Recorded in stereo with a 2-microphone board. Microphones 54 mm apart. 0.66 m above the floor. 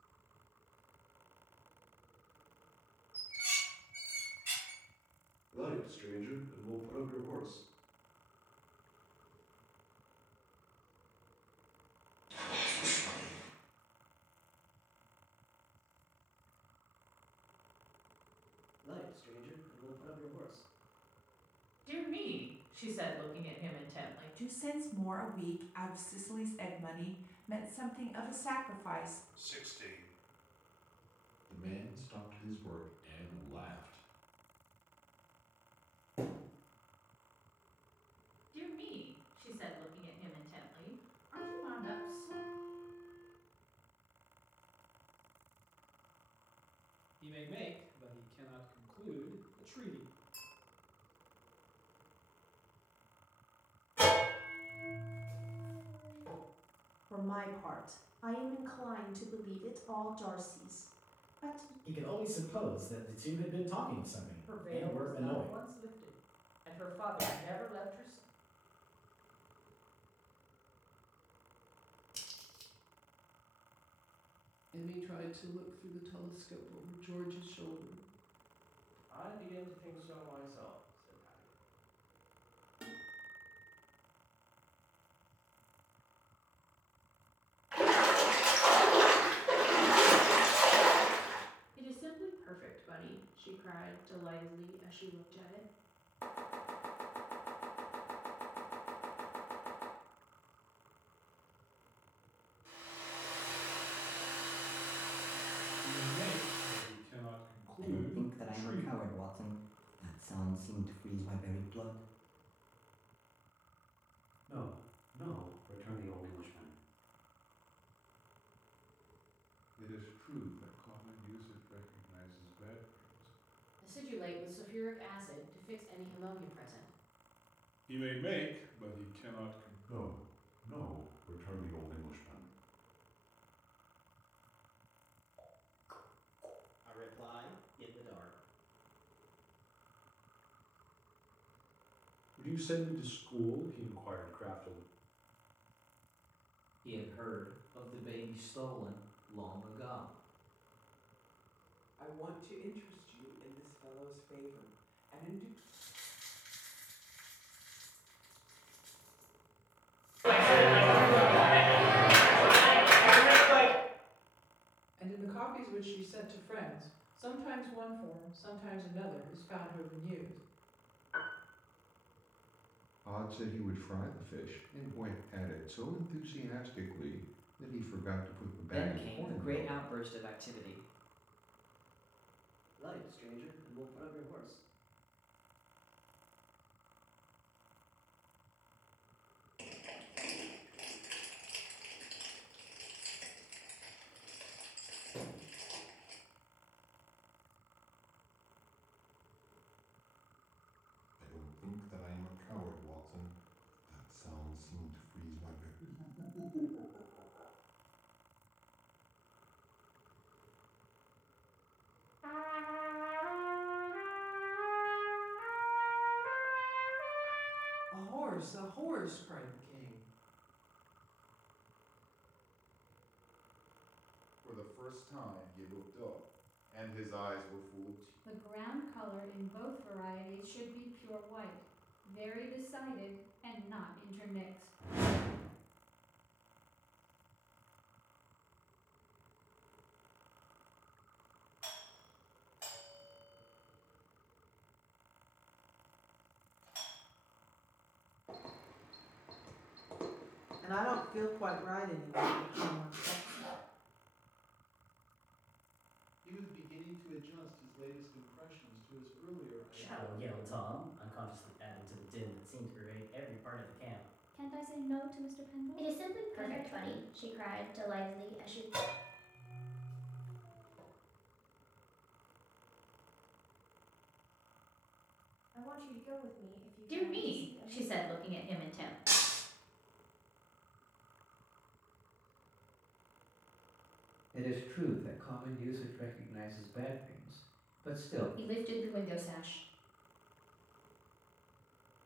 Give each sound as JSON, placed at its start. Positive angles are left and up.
{"t": 3.1, "sound": "dishes clattering", "side_deg": -40, "distance_m": 1.8}
{"t": 5.5, "sound": "a man speaking", "side_deg": 0, "distance_m": 1.7}
{"t": 12.3, "sound": "a sneeze", "side_deg": -5, "distance_m": 1.2}
{"t": 18.8, "sound": "a man speaking", "side_deg": -5, "distance_m": 0.9}
{"t": 21.9, "sound": "a woman speaking", "side_deg": -45, "distance_m": 1.1}
{"t": 24.4, "sound": "a woman speaking", "side_deg": 40, "distance_m": 0.7}
{"t": 29.4, "sound": "a man speaking", "side_deg": -30, "distance_m": 1.0}
{"t": 31.5, "sound": "a man speaking", "side_deg": 10, "distance_m": 1.6}
{"t": 36.2, "sound": "a thud", "side_deg": -50, "distance_m": 0.9}
{"t": 38.5, "sound": "a woman speaking", "side_deg": -35, "distance_m": 1.8}
{"t": 41.4, "sound": "a piano", "side_deg": 30, "distance_m": 0.6}
{"t": 47.2, "sound": "a man speaking", "side_deg": -10, "distance_m": 0.8}
{"t": 50.3, "sound": "a bell", "side_deg": -35, "distance_m": 1.6}
{"t": 54.0, "sound": "a bell", "side_deg": 40, "distance_m": 1.5}
{"t": 57.1, "sound": "a woman speaking", "side_deg": 20, "distance_m": 0.9}
{"t": 61.9, "sound": "a man speaking", "side_deg": 35, "distance_m": 1.3}
{"t": 64.5, "sound": "a woman speaking", "side_deg": -20, "distance_m": 0.8}
{"t": 67.2, "sound": "breaking glass", "side_deg": -55, "distance_m": 1.0}
{"t": 72.1, "sound": "a crack", "side_deg": -5, "distance_m": 0.7}
{"t": 74.7, "sound": "a woman speaking", "side_deg": -25, "distance_m": 0.6}
{"t": 79.1, "sound": "a woman speaking", "side_deg": -45, "distance_m": 1.1}
{"t": 82.8, "sound": "a guitar", "side_deg": -20, "distance_m": 0.6}
{"t": 87.7, "sound": "a splash", "side_deg": -15, "distance_m": 0.6}
{"t": 91.8, "sound": "a woman speaking", "side_deg": 10, "distance_m": 1.9}
{"t": 96.2, "sound": "chopping", "side_deg": 40, "distance_m": 0.6}
{"t": 102.7, "sound": "a hair dryer", "side_deg": -40, "distance_m": 0.7}
{"t": 105.8, "sound": "a man speaking", "side_deg": -40, "distance_m": 1.3}
{"t": 107.8, "sound": "a man speaking", "side_deg": 30, "distance_m": 0.5}
{"t": 114.5, "sound": "a man speaking", "side_deg": -40, "distance_m": 1.1}
{"t": 119.8, "sound": "a man speaking", "side_deg": 20, "distance_m": 1.2}
{"t": 123.8, "sound": "a woman speaking", "side_deg": 0, "distance_m": 1.0}
{"t": 127.9, "sound": "a man speaking", "side_deg": 10, "distance_m": 0.7}
{"t": 129.9, "sound": "a man speaking", "side_deg": 5, "distance_m": 2.0}
{"t": 135.4, "sound": "ticking", "side_deg": 60, "distance_m": 0.7}
{"t": 136.8, "sound": "a man speaking", "side_deg": 25, "distance_m": 0.9}
{"t": 142.4, "sound": "a man speaking", "side_deg": 20, "distance_m": 1.0}
{"t": 146.8, "sound": "a man speaking", "side_deg": -15, "distance_m": 1.0}
{"t": 152.0, "sound": "a woman speaking", "side_deg": 45, "distance_m": 1.5}
{"t": 155.6, "sound": "crumpling", "side_deg": 15, "distance_m": 1.4}
{"t": 160.2, "sound": "a clap", "side_deg": -25, "distance_m": 1.9}
{"t": 165.0, "sound": "a woman speaking", "side_deg": 5, "distance_m": 2.0}
{"t": 171.1, "sound": "a piano", "side_deg": 35, "distance_m": 1.0}
{"t": 173.1, "sound": "a man speaking", "side_deg": 30, "distance_m": 0.7}
{"t": 178.7, "sound": "a man speaking", "side_deg": 30, "distance_m": 0.5}
{"t": 182.8, "sound": "a man speaking", "side_deg": -20, "distance_m": 1.0}
{"t": 189.6, "sound": "crushing", "side_deg": -25, "distance_m": 0.8}
{"t": 195.1, "sound": "a thud", "side_deg": 20, "distance_m": 1.5}
{"t": 201.2, "sound": "a man speaking", "side_deg": 10, "distance_m": 1.8}
{"t": 205.8, "sound": "laughter", "side_deg": -5, "distance_m": 0.9}
{"t": 212.2, "sound": "a trumpet", "side_deg": 30, "distance_m": 0.5}
{"t": 217.9, "sound": "a woman speaking", "side_deg": -35, "distance_m": 0.8}
{"t": 224.4, "sound": "a man speaking", "side_deg": -15, "distance_m": 1.1}
{"t": 228.2, "sound": "a woman speaking", "side_deg": 40, "distance_m": 0.8}
{"t": 234.8, "sound": "a whoosh", "side_deg": -45, "distance_m": 0.6}
{"t": 241.6, "sound": "a doorbell", "side_deg": -30, "distance_m": 2.0}
{"t": 248.3, "sound": "keys jangling", "side_deg": -25, "distance_m": 0.6}
{"t": 250.6, "sound": "a woman speaking", "side_deg": 25, "distance_m": 1.1}
{"t": 252.1, "sound": "a zipper", "side_deg": -40, "distance_m": 0.9}
{"t": 256.2, "sound": "a man speaking", "side_deg": -30, "distance_m": 1.9}
{"t": 259.7, "sound": "a man speaking", "side_deg": 0, "distance_m": 1.8}
{"t": 264.3, "sound": "a woman speaking", "side_deg": -20, "distance_m": 0.7}
{"t": 265.8, "sound": "a woman speaking", "side_deg": -15, "distance_m": 1.1}
{"t": 268.7, "sound": "a bell", "side_deg": -20, "distance_m": 0.8}
{"t": 275.5, "sound": "a woman speaking", "side_deg": 45, "distance_m": 2.0}
{"t": 276.9, "sound": "a woman speaking", "side_deg": 25, "distance_m": 0.9}
{"t": 279.1, "sound": "breaking glass", "side_deg": -55, "distance_m": 0.6}
{"t": 284.3, "sound": "a man speaking", "side_deg": -20, "distance_m": 2.0}
{"t": 288.4, "sound": "a woman speaking", "side_deg": 40, "distance_m": 0.9}